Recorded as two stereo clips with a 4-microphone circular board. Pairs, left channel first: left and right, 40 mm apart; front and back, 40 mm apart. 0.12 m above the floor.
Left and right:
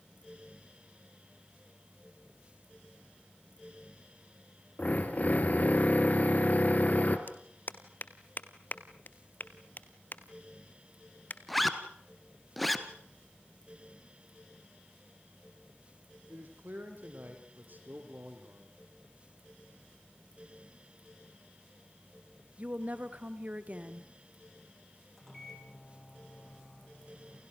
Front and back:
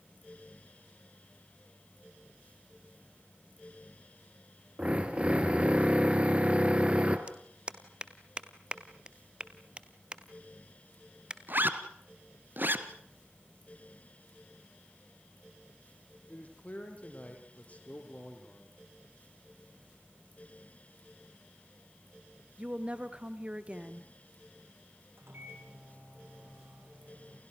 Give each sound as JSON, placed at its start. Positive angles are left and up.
{"t": 4.8, "sound": "a drill", "azimuth_deg": 125, "distance_m": 3.0}
{"t": 7.3, "sound": "a clap", "azimuth_deg": 120, "distance_m": 2.0}
{"t": 11.5, "sound": "a zipper", "azimuth_deg": 175, "distance_m": 2.0}
{"t": 16.3, "sound": "a man speaking", "azimuth_deg": -50, "distance_m": 6.5}
{"t": 22.6, "sound": "a woman speaking", "azimuth_deg": -125, "distance_m": 2.0}
{"t": 25.2, "sound": "a microwave", "azimuth_deg": 175, "distance_m": 8.0}